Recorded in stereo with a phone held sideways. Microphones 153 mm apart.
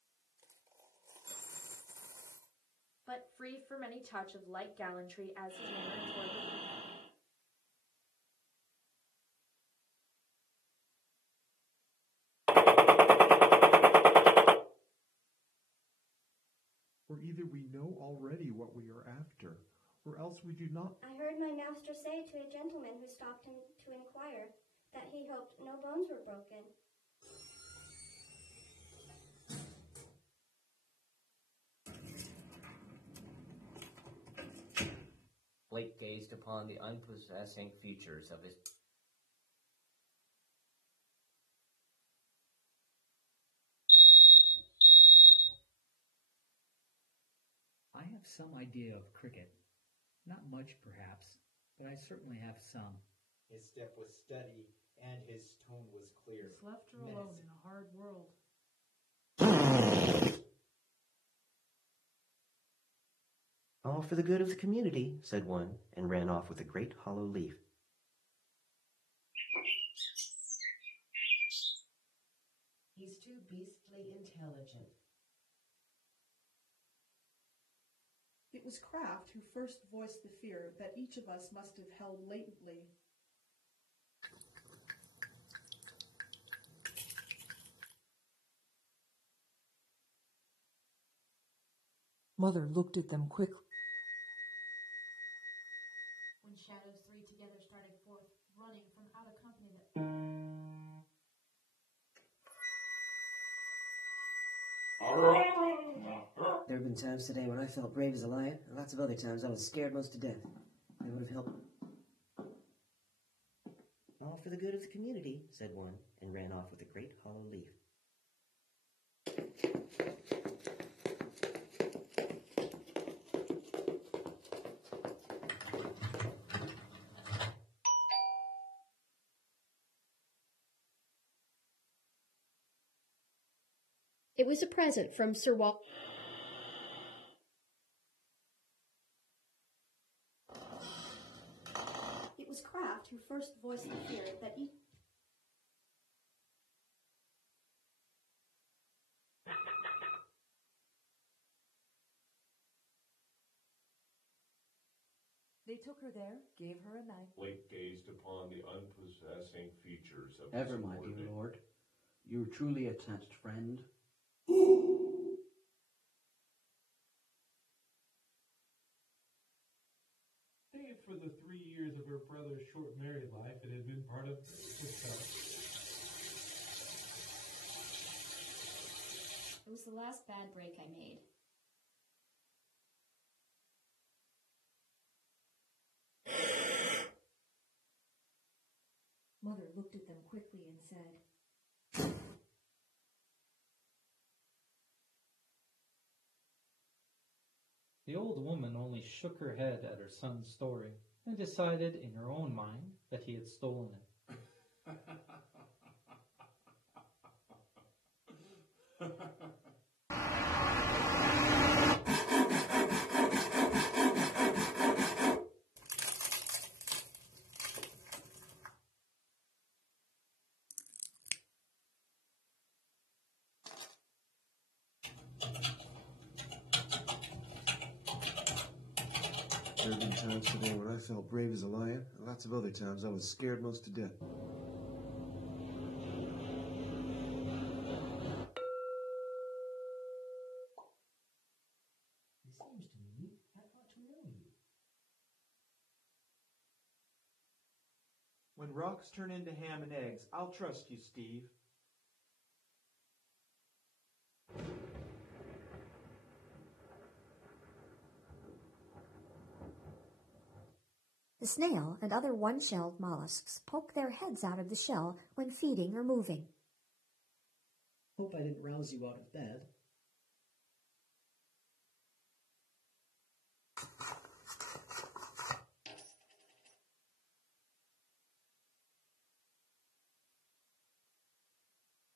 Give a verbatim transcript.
but free from any touch of light gallantry as his manner toward the women. Or either we know already what we are after, or else we do not. I heard my master say to a gentleman who stopped him to inquire that he hoped no bones were broken. Blake gazed upon the unpossessing features of his I have some idea of cricket. Not much, perhaps, but I certainly have some. His step was steady, and his tone was clear. He's left her alone in a hard world. All for the good of the community, said one, and ran off with a great hollow leaf. He's too beastly intelligent. It was Kraft who first voiced the fear that each of us must have held latently. Mother looked at them quickly. When shadows three together started forth, running from out a company that... There have been times today when I felt brave as a lion, and lots of other times I was scared most to death. I would have helped. All for the good of the community, said one, and ran off with a great hollow leaf. It was a present from Sir Walter. It was Kraft who first voiced the fear that he... They took her there, gave her a knife. Blake gazed upon the unpossessing features of Ever, my dear lord, your truly attached friend. Save for the three years of her brother's short married life, it had been part of success. It was the last bad break I made. Mother looked at them quickly and said, The old woman only shook her head at her son's story and decided in her own mind that he had stolen it. There have been times today when I felt brave as a lion, and lots of other times I was scared most to death. It seems to me I ought to know you. When rocks turn into ham and eggs, I'll trust you, Steve. The snail and other one-shelled mollusks poke their heads out of the shell when feeding or moving. Hope I didn't rouse you out of bed.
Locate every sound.
0.4 s a dropped coin: 20° right (ahead or behind), 0.8 m
3.1 s a woman speaking: 10° left (ahead or behind), 2.5 m
5.5 s breathing: 40° right (ahead or behind), 1.7 m
12.5 s a gunshot: 10° right (ahead or behind), 0.6 m
17.1 s a man speaking: 15° right (ahead or behind), 0.9 m
21.0 s a woman speaking: 60° left (ahead or behind), 4 m
27.2 s a squeak: 30° left (ahead or behind), 2 m
31.9 s keys jangling: 15° right (ahead or behind), 1.3 m
35.7 s a man speaking: 25° right (ahead or behind), 1.6 m
38.6 s cutlery clinking: 20° right (ahead or behind), 1.0 m
43.9 s a fire alarm: 20° left (ahead or behind), 1.0 m
47.9 s a man speaking: 85° left, 1.3 m
53.5 s a man speaking: 45° left (ahead or behind), 4 m
56.4 s a woman speaking: 10° right (ahead or behind), 2.5 m
59.4 s a drill: 15° right (ahead or behind), 0.9 m
63.8 s a man speaking: 5° right (ahead or behind), 1.2 m
69.3 s a bird: 40° right (ahead or behind), 1.4 m
73.0 s a woman speaking: 55° left (ahead or behind), 4.5 m
78.5 s a woman speaking: 80° left, 2.5 m
84.2 s dripping: 25° right (ahead or behind), 0.5 m
86.8 s crushing: 85° left, 3 m
92.4 s a woman speaking: 30° right (ahead or behind), 0.6 m
93.7 s a flute: 20° left (ahead or behind), 0.6 m
96.4 s a woman speaking: 25° left (ahead or behind), 4 m
100.0 s a piano: 45° right (ahead or behind), 0.9 m
102.2 s a flute: 15° left (ahead or behind), 0.8 m
105.0 s a dog barking: 50° left (ahead or behind), 3.5 m
106.7 s a man speaking: 20° left (ahead or behind), 1.6 m
110.4 s footsteps: 25° left (ahead or behind), 1.5 m
114.2 s a man speaking: 70° left (ahead or behind), 1.3 m
119.3 s running footsteps: 5° left (ahead or behind), 1.3 m; by 126.4 s 5° right (ahead or behind), 3 m
125.5 s typing on a keyboard: 30° left (ahead or behind), 2.5 m
127.8 s a doorbell: 80° left, 3 m
134.4 s a woman speaking: 55° left (ahead or behind), 0.6 m
135.8 s breathing: 55° left (ahead or behind), 4.5 m
140.5 s a squeak: 25° right (ahead or behind), 1.2 m
142.4 s a woman speaking: 35° left (ahead or behind), 3 m
143.7 s a drawer: 35° left (ahead or behind), 2 m
149.5 s an alarm: 60° left (ahead or behind), 4 m
155.7 s a woman speaking: 15° left (ahead or behind), 1.6 m
157.4 s a man speaking: 20° left (ahead or behind), 3.5 m
160.5 s a man speaking: 10° left (ahead or behind), 1.9 m
164.5 s a shout: 40° left (ahead or behind), 2 m
170.7 s a man speaking: 60° left (ahead or behind), 3 m
174.4 s a running tap: 55° left (ahead or behind), 3.5 m
179.7 s a woman speaking: 45° right (ahead or behind), 2 m
186.3 s breathing: 60° right (ahead or behind), 0.7 m
189.4 s a woman speaking: 60° left (ahead or behind), 1.5 m
191.9 s a camera shutter: 20° left (ahead or behind), 1.5 m
198.1 s a man speaking: 40° right (ahead or behind), 1.2 m
204.3 s laughter: 5° left (ahead or behind), 3 m
210.1 s a bird: 20° left (ahead or behind), 1.8 m
212.1 s sawing: 5° right (ahead or behind), 1.6 m
215.8 s a crack: 20° right (ahead or behind), 2.5 m
220.7 s scissors: 15° left (ahead or behind), 0.5 m
223.7 s crushing: 30° left (ahead or behind), 1.4 m
225.0 s typing on a keyboard: 40° left (ahead or behind), 4 m
229.8 s a man speaking: 20° left (ahead or behind), 1.3 m
234.2 s running footsteps: 40° left (ahead or behind), 2 m; by 238.5 s 35° left (ahead or behind), 1.6 m
238.6 s a clink: 5° right (ahead or behind), 0.5 m
240.8 s a pop: 35° left (ahead or behind), 3.5 m
242.4 s a man speaking: 55° left (ahead or behind), 4.5 m
248.6 s a man speaking: 10° right (ahead or behind), 1.6 m
254.5 s a crack: 5° right (ahead or behind), 1.9 m
261.4 s a woman speaking: 20° right (ahead or behind), 0.6 m
268.2 s a man speaking: 70° left (ahead or behind), 1.3 m
273.8 s scissors: 20° left (ahead or behind), 1.0 m
275.9 s a dropped coin: 60° left (ahead or behind), 4.5 m